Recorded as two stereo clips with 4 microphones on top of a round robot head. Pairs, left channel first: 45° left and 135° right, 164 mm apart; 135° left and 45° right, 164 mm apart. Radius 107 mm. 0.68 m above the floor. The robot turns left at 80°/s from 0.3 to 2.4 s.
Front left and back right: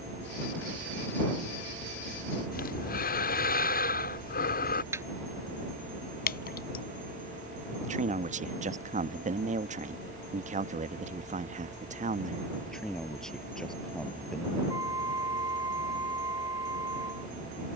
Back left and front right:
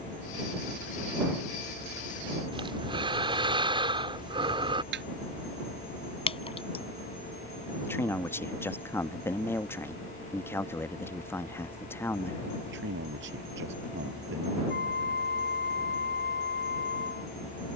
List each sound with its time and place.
2.5 s breathing: 15° left
4.9 s a snare drum: 60° right
6.3 s dripping: 80° left
7.8 s a man speaking: 150° right
12.7 s a man speaking: 45° right
14.7 s a flute: 155° left